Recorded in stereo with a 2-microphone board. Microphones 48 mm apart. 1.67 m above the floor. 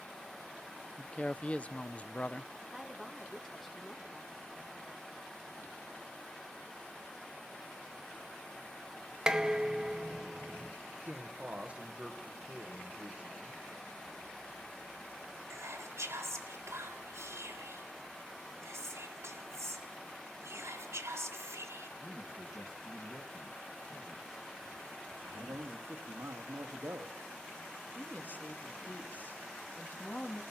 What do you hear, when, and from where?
1.0 s a man speaking: 25° left (ahead or behind), 0.6 m
2.7 s a woman speaking: centre (ahead or behind), 2 m
9.3 s dishes clattering: 15° right (ahead or behind), 0.7 m
11.0 s a man speaking: 25° right (ahead or behind), 1.7 m
15.5 s whispering: 70° right (ahead or behind), 2 m
22.0 s a man speaking: 75° left (ahead or behind), 2 m
25.2 s a man speaking: 70° right (ahead or behind), 1.4 m
27.9 s a woman speaking: 40° left (ahead or behind), 2.5 m